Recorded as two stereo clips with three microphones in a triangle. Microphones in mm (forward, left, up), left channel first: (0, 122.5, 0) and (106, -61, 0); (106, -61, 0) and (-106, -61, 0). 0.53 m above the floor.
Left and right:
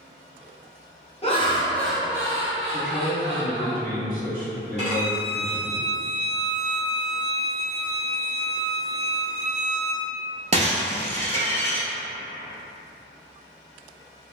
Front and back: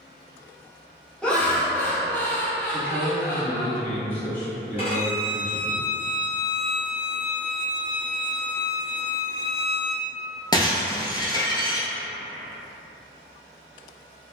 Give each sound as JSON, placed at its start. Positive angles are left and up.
{"t": 1.2, "sound": "laughter", "azimuth_deg": 80, "distance_m": 0.8}
{"t": 2.7, "sound": "a man speaking", "azimuth_deg": -80, "distance_m": 0.9}
{"t": 4.8, "sound": "a violin", "azimuth_deg": -35, "distance_m": 1.5}
{"t": 10.5, "sound": "breaking glass", "azimuth_deg": -55, "distance_m": 0.5}